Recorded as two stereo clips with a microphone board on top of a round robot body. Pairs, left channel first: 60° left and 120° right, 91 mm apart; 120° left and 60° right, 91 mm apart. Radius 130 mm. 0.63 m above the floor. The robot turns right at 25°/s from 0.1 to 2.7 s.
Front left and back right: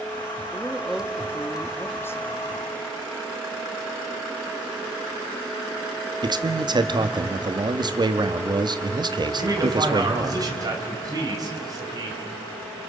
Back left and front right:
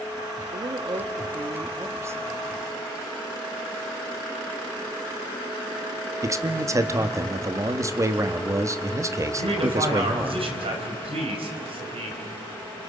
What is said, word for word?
A little awkward being an outsider. The experience had taught them that the longest way round was, in this case, the quickest way home. Positions after, please.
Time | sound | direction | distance
0.5 | a woman speaking | 40° right | 1.2 m
6.2 | a man speaking | 105° right | 1.3 m
9.4 | a man speaking | 75° right | 4 m